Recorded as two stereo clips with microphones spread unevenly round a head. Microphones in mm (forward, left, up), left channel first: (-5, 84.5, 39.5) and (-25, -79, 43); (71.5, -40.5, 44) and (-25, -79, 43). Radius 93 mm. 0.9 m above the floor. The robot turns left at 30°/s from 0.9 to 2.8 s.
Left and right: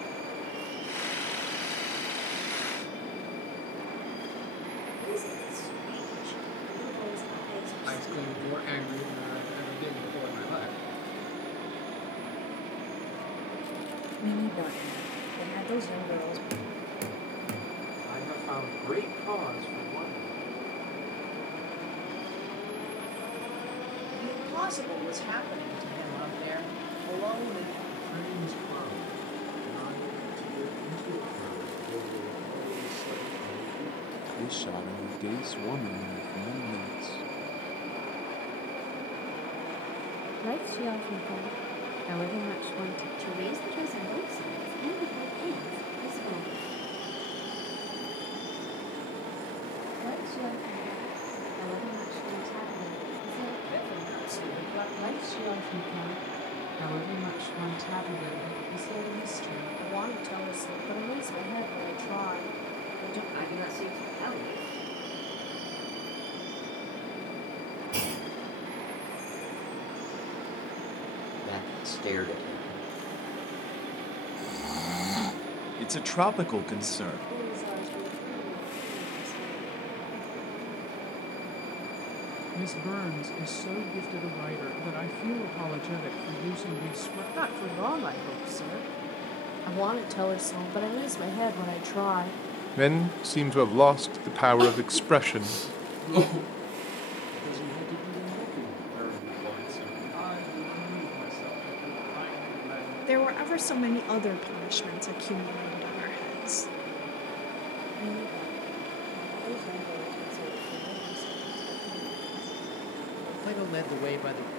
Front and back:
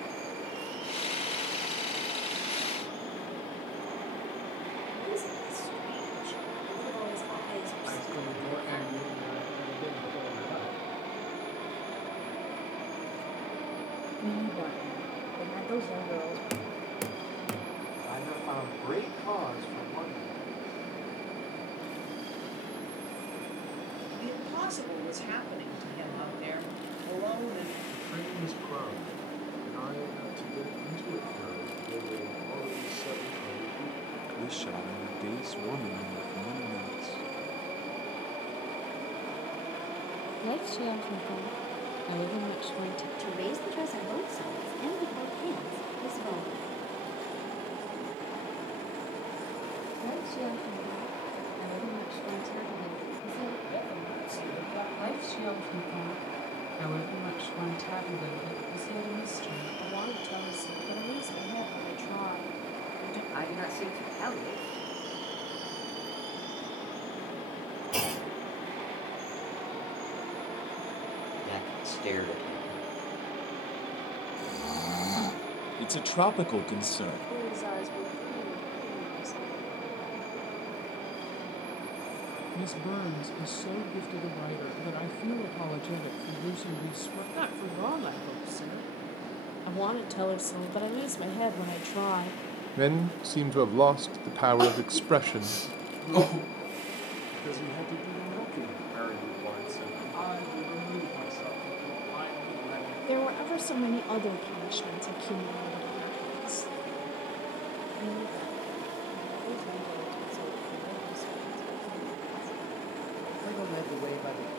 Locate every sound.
4.9 s a woman speaking: 50° right, 6.5 m
7.8 s a man speaking: 90° left, 3 m
14.2 s a woman speaking: 100° left, 1.8 m
16.5 s knocking: 65° right, 1.2 m
18.1 s a man speaking: 45° right, 6.5 m
24.2 s a woman speaking: 165° right, 2.5 m
27.9 s a man speaking: 75° right, 3 m
34.3 s a man speaking: 115° left, 0.6 m
40.4 s a woman speaking: 5° left, 0.6 m
43.2 s a woman speaking: 45° right, 6 m
50.0 s a woman speaking: 20° right, 5 m
53.6 s a man speaking: 65° left, 2.5 m
55.0 s a woman speaking: 50° right, 7 m
59.8 s a woman speaking: 20° left, 1.6 m
63.3 s a man speaking: 50° right, 2.0 m
67.9 s a clunk: 70° right, 3 m
71.5 s a man speaking: 15° left, 2.5 m
74.4 s snoring: 5° right, 0.9 m
75.8 s a man speaking: 5° right, 0.7 m
77.3 s a woman speaking: 40° right, 2.5 m
82.5 s a woman speaking: 5° right, 0.7 m
87.3 s a woman speaking: 170° right, 1.1 m
89.7 s a woman speaking: 20° left, 1.1 m
92.8 s a man speaking: 170° left, 0.6 m
94.6 s crying: 35° right, 4 m
97.3 s a man speaking: 45° right, 2.5 m
100.1 s a woman speaking: 30° right, 7 m
103.1 s a woman speaking: 65° left, 0.7 m
108.0 s a woman speaking: 150° right, 1.7 m
113.4 s a man speaking: 85° left, 0.8 m